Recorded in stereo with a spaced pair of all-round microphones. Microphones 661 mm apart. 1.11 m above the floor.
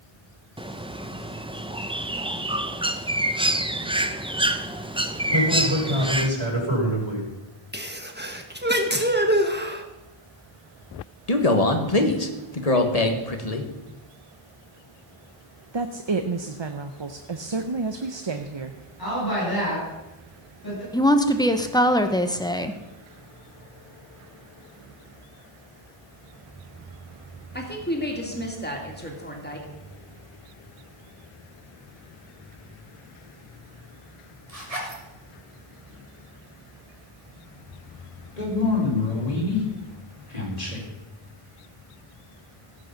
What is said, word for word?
Put confidence head affirmatively. Do go on, please, the girl begged prettily. That's it, Missus Van Raffles, as certainly as we stand here. I'll buy that. But the- he wants to be a scholar, they say. I think we may dismiss that, answered Thorndyke. Good morning, Rowena. Handshake.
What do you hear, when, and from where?
0.6 s a bird: 10° right (ahead or behind), 0.6 m
5.3 s a man speaking: 40° right (ahead or behind), 4.5 m
7.7 s a sneeze: 15° right (ahead or behind), 1.4 m
11.3 s a man speaking: 65° left (ahead or behind), 1.6 m
15.7 s a woman speaking: 45° right (ahead or behind), 0.7 m
19.0 s a woman speaking: 35° left (ahead or behind), 8 m
20.9 s a woman speaking: 5° left (ahead or behind), 0.9 m
27.6 s a woman speaking: 15° left (ahead or behind), 2.5 m
34.5 s a zipper: 60° right (ahead or behind), 3 m
38.4 s a man speaking: 80° left, 4 m